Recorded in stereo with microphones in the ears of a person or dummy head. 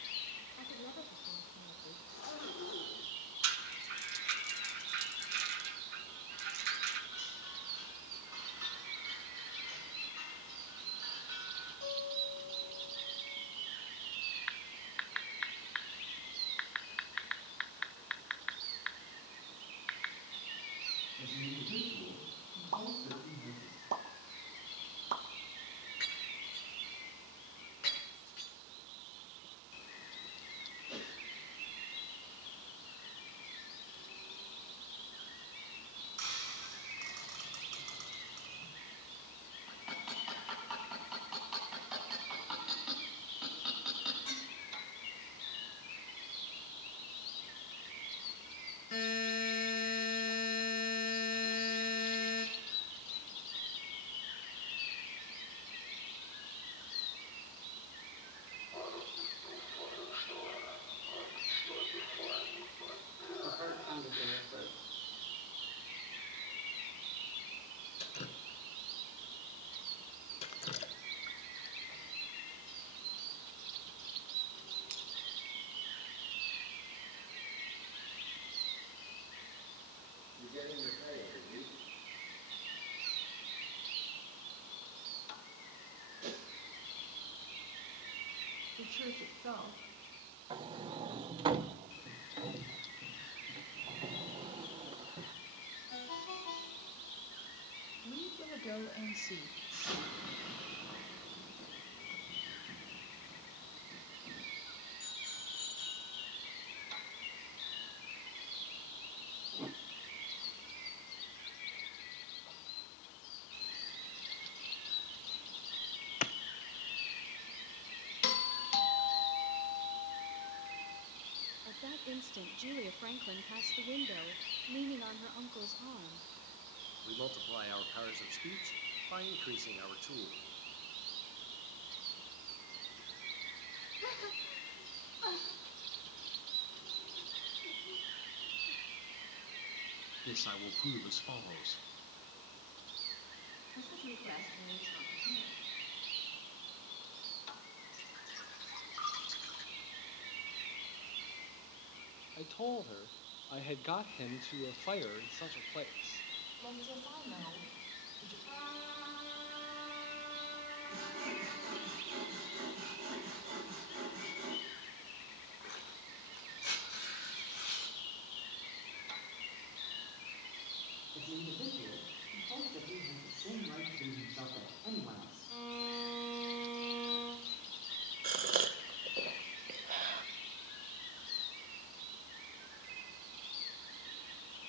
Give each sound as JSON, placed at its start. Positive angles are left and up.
{"t": 0.6, "sound": "a woman speaking", "side_deg": 70, "distance_m": 1.3}
{"t": 2.1, "sound": "a zipper", "side_deg": 80, "distance_m": 1.4}
{"t": 3.4, "sound": "a rattle", "side_deg": -60, "distance_m": 2.0}
{"t": 7.1, "sound": "a chime", "side_deg": -15, "distance_m": 8.0}
{"t": 11.8, "sound": "a guitar", "side_deg": 80, "distance_m": 6.0}
{"t": 14.5, "sound": "typing on a keyboard", "side_deg": 10, "distance_m": 0.7}
{"t": 21.2, "sound": "a man speaking", "side_deg": -10, "distance_m": 9.5}
{"t": 22.7, "sound": "a pop", "side_deg": -70, "distance_m": 1.5}
{"t": 26.0, "sound": "breaking glass", "side_deg": 60, "distance_m": 8.5}
{"t": 30.9, "sound": "a whoosh", "side_deg": -10, "distance_m": 2.5}
{"t": 36.2, "sound": "frying", "side_deg": -55, "distance_m": 9.0}
{"t": 39.7, "sound": "hammering", "side_deg": 0, "distance_m": 10.0}
{"t": 44.3, "sound": "dishes clattering", "side_deg": 35, "distance_m": 7.5}
{"t": 48.9, "sound": "a buzzer", "side_deg": 50, "distance_m": 4.0}
{"t": 58.7, "sound": "laughter", "side_deg": 10, "distance_m": 3.5}
{"t": 63.4, "sound": "a man speaking", "side_deg": -25, "distance_m": 3.5}
{"t": 68.0, "sound": "dripping", "side_deg": 30, "distance_m": 0.5}
{"t": 74.9, "sound": "scissors", "side_deg": -40, "distance_m": 0.9}
{"t": 80.4, "sound": "a man speaking", "side_deg": -40, "distance_m": 9.5}
{"t": 86.2, "sound": "a whoosh", "side_deg": -45, "distance_m": 1.3}
{"t": 88.8, "sound": "a woman speaking", "side_deg": -75, "distance_m": 1.5}
{"t": 90.5, "sound": "a sliding door", "side_deg": -30, "distance_m": 0.6}
{"t": 95.9, "sound": "a ringtone", "side_deg": 60, "distance_m": 1.6}
{"t": 98.0, "sound": "a woman speaking", "side_deg": 20, "distance_m": 1.5}
{"t": 99.7, "sound": "an explosion", "side_deg": 0, "distance_m": 9.5}
{"t": 105.0, "sound": "a bicycle bell", "side_deg": 45, "distance_m": 3.0}
{"t": 109.5, "sound": "a whoosh", "side_deg": -15, "distance_m": 0.6}
{"t": 116.2, "sound": "a clap", "side_deg": 45, "distance_m": 0.5}
{"t": 118.2, "sound": "a doorbell", "side_deg": 50, "distance_m": 1.0}
{"t": 121.7, "sound": "a woman speaking", "side_deg": -45, "distance_m": 0.6}
{"t": 127.0, "sound": "a man speaking", "side_deg": -75, "distance_m": 0.9}
{"t": 134.0, "sound": "a gasp", "side_deg": 50, "distance_m": 1.0}
{"t": 140.2, "sound": "a man speaking", "side_deg": 80, "distance_m": 0.9}
{"t": 143.8, "sound": "a woman speaking", "side_deg": 75, "distance_m": 9.5}
{"t": 147.9, "sound": "dripping", "side_deg": 80, "distance_m": 9.0}
{"t": 152.4, "sound": "a man speaking", "side_deg": 35, "distance_m": 0.6}
{"t": 156.6, "sound": "a woman speaking", "side_deg": -10, "distance_m": 6.0}
{"t": 158.5, "sound": "a trumpet", "side_deg": 15, "distance_m": 6.0}
{"t": 160.9, "sound": "sawing", "side_deg": -40, "distance_m": 3.5}
{"t": 165.6, "sound": "tearing paper", "side_deg": 65, "distance_m": 5.0}
{"t": 171.2, "sound": "a man speaking", "side_deg": -10, "distance_m": 4.0}
{"t": 175.5, "sound": "a violin", "side_deg": -5, "distance_m": 3.0}
{"t": 178.2, "sound": "a gasp", "side_deg": -45, "distance_m": 0.7}